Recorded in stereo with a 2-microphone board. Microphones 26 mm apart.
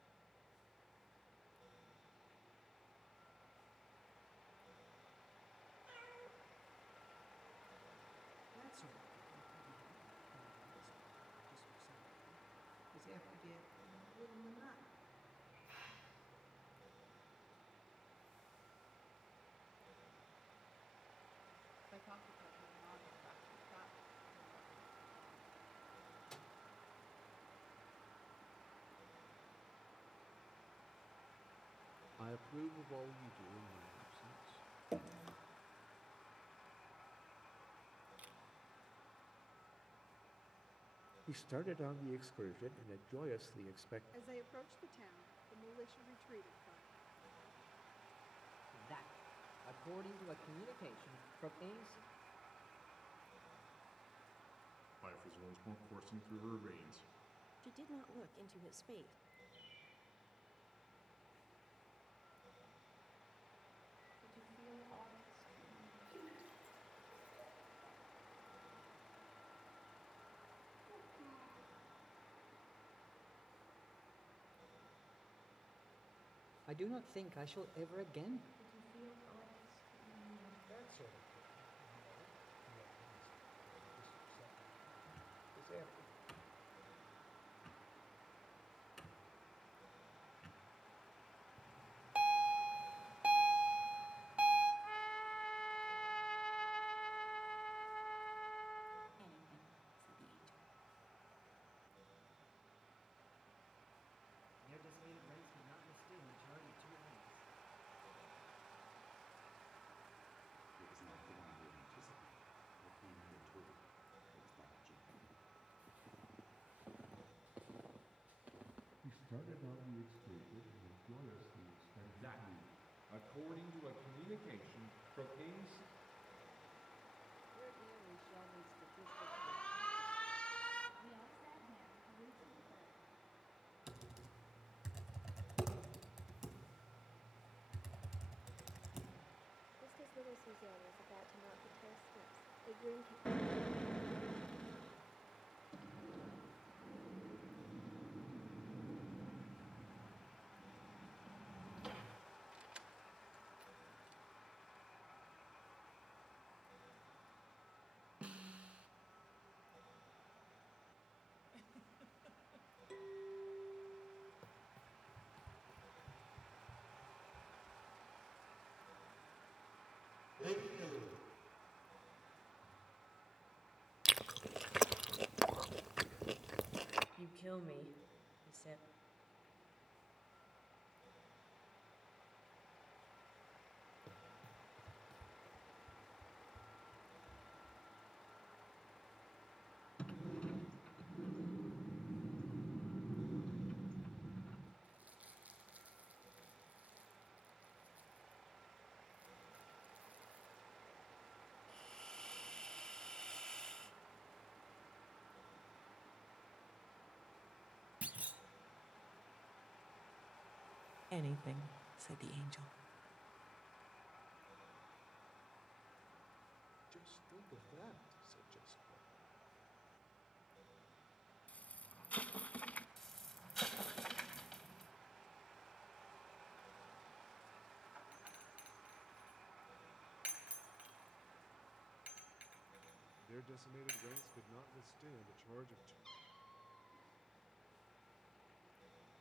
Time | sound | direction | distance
5.8 | a cat meowing | 70° right (ahead or behind) | 7.5 m
8.5 | a man speaking | 5° right (ahead or behind) | 6 m
15.0 | a hiss | 75° right (ahead or behind) | 9.5 m
21.9 | a woman speaking | 50° right (ahead or behind) | 2.5 m
26.3 | a microwave | 20° left (ahead or behind) | 0.7 m
32.2 | a man speaking | 20° right (ahead or behind) | 0.8 m
34.9 | dripping | 15° right (ahead or behind) | 1.5 m
38.2 | a camera shutter | 80° right | 1.8 m
41.3 | a man speaking | 15° left (ahead or behind) | 1.0 m
44.1 | a woman speaking | 10° left (ahead or behind) | 0.8 m
48.7 | a man speaking | 35° left (ahead or behind) | 1.3 m
55.0 | a man speaking | 35° right (ahead or behind) | 4 m
57.6 | a woman speaking | 10° left (ahead or behind) | 0.9 m
59.2 | a bird | 80° right | 9.5 m
64.2 | a woman speaking | centre (ahead or behind) | 3 m
66.0 | a splash | 60° right (ahead or behind) | 10 m
70.8 | a child speaking | 55° right (ahead or behind) | 9 m
76.7 | a man speaking | 20° right (ahead or behind) | 1.0 m
78.6 | a woman speaking | 15° right (ahead or behind) | 6.5 m
80.7 | a man speaking | 55° left (ahead or behind) | 1.8 m
85.0 | a cupboard door | centre (ahead or behind) | 1.9 m
91.6 | a bell | 55° right (ahead or behind) | 2.5 m
94.8 | a trumpet | 30° left (ahead or behind) | 0.8 m
99.2 | a woman speaking | 25° left (ahead or behind) | 3.5 m
104.6 | a man speaking | 65° right (ahead or behind) | 4 m
110.8 | a man speaking | 25° right (ahead or behind) | 9 m
115.1 | footsteps | 80° right | 2.0 m
119.0 | a man speaking | 60° right (ahead or behind) | 3 m
122.0 | a man speaking | 50° right (ahead or behind) | 6 m
127.5 | a man speaking | 25° left (ahead or behind) | 1.4 m
129.1 | an alarm | 45° left (ahead or behind) | 1.3 m
131.0 | a woman speaking | 30° right (ahead or behind) | 3.5 m
133.9 | typing on a keyboard | 20° right (ahead or behind) | 2.5 m
139.8 | a woman speaking | 35° right (ahead or behind) | 1.1 m
143.2 | an explosion | 30° left (ahead or behind) | 2 m
145.7 | a sliding door | 35° right (ahead or behind) | 9 m
152.5 | keys jangling | 45° right (ahead or behind) | 1.1 m
158.2 | a snare drum | 55° right (ahead or behind) | 1.7 m
161.5 | a giggle | 15° right (ahead or behind) | 2.5 m
162.9 | a clink | 20° right (ahead or behind) | 4 m
164.4 | running footsteps | 70° left (ahead or behind) | 1.1 m
170.4 | a blender | 50° right (ahead or behind) | 3 m
172.6 | crumpling | 80° right | 6 m
174.1 | chewing | 15° right (ahead or behind) | 0.6 m
177.2 | a woman speaking | 15° left (ahead or behind) | 2.5 m
184.1 | running footsteps | 40° left (ahead or behind) | 0.9 m
190.0 | a sliding door | 40° left (ahead or behind) | 1.1 m
194.8 | crumpling | 75° right (ahead or behind) | 4 m
201.7 | a hiss | 30° left (ahead or behind) | 1.5 m
208.0 | a clunk | 75° right (ahead or behind) | 0.7 m
211.1 | a woman speaking | centre (ahead or behind) | 0.9 m
216.9 | a man speaking | 40° left (ahead or behind) | 1.7 m
221.5 | an explosion | 75° left (ahead or behind) | 0.9 m
223.0 | an explosion | 10° left (ahead or behind) | 3 m
227.9 | a doorbell | 60° right (ahead or behind) | 4 m
233.2 | a man speaking | 5° right (ahead or behind) | 1.2 m
236.0 | a cat meowing | 10° left (ahead or behind) | 7 m